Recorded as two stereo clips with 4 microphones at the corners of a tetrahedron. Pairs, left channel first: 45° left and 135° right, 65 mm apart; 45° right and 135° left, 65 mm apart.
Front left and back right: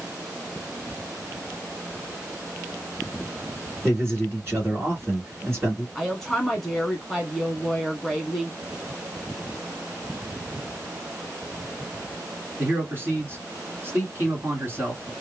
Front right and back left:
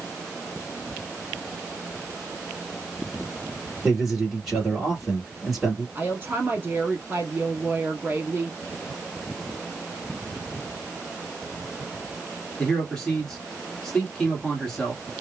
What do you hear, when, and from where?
3.8 s a man speaking: 140° right, 2 m
6.0 s a woman speaking: 135° left, 1.5 m
12.6 s a man speaking: 120° right, 1.4 m